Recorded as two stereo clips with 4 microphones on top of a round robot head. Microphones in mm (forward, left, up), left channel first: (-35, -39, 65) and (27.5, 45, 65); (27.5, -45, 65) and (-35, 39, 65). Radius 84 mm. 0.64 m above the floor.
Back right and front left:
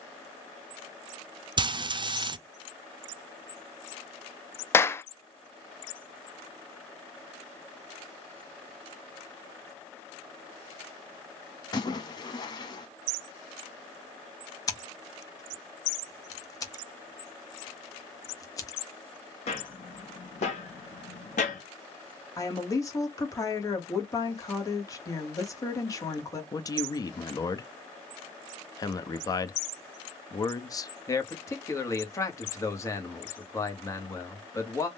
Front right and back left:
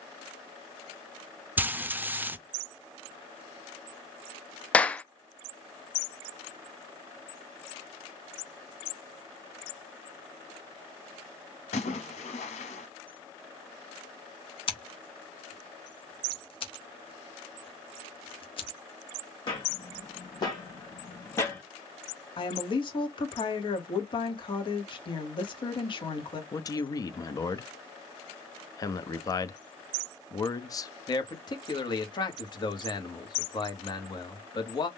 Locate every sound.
1.6 s frying: 60° left, 0.5 m
4.7 s a clap: 110° right, 0.5 m
11.7 s a splash: 75° right, 0.9 m
14.7 s scissors: 75° right, 1.2 m
19.5 s footsteps: 100° right, 2 m; by 21.6 s 125° right, 0.8 m
22.4 s a woman speaking: 75° right, 1.5 m
26.5 s a man speaking: 90° right, 0.7 m
31.1 s a man speaking: 75° right, 1.3 m